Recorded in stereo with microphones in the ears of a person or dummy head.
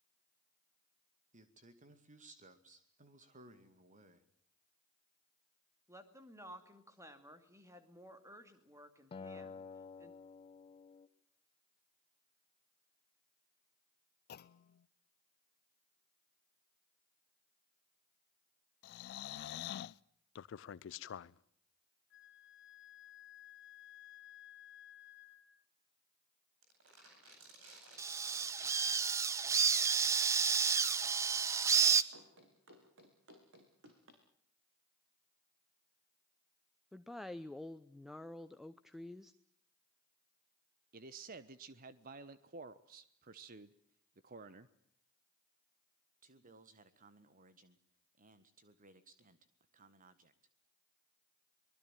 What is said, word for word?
He had taken a few steps and was hurrying away. Let them knock and clamor. He had more urgent work in hand, and Doctor Frank is trying. Goodbye, you old gnarled oak trees. It is said that you had violent quarrels, pursued the coroner. Two bills had a common origin and, to a great extent, a common object.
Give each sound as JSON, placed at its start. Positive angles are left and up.
{"t": 1.3, "sound": "a man speaking", "side_deg": -40, "distance_m": 2.0}
{"t": 5.9, "sound": "a woman speaking", "side_deg": -25, "distance_m": 2.5}
{"t": 9.1, "sound": "a guitar", "side_deg": 35, "distance_m": 1.0}
{"t": 14.3, "sound": "a clunk", "side_deg": 60, "distance_m": 0.8}
{"t": 18.8, "sound": "snoring", "side_deg": 60, "distance_m": 0.5}
{"t": 20.4, "sound": "a man speaking", "side_deg": 75, "distance_m": 0.8}
{"t": 22.1, "sound": "a flute", "side_deg": 75, "distance_m": 1.7}
{"t": 26.6, "sound": "crumpling", "side_deg": -80, "distance_m": 9.0}
{"t": 28.0, "sound": "a drill", "side_deg": -20, "distance_m": 1.1}
{"t": 32.1, "sound": "running footsteps", "side_deg": -70, "distance_m": 5.5}
{"t": 36.9, "sound": "a woman speaking", "side_deg": -5, "distance_m": 0.7}
{"t": 40.9, "sound": "a man speaking", "side_deg": -55, "distance_m": 0.9}
{"t": 46.2, "sound": "a man speaking", "side_deg": -45, "distance_m": 1.6}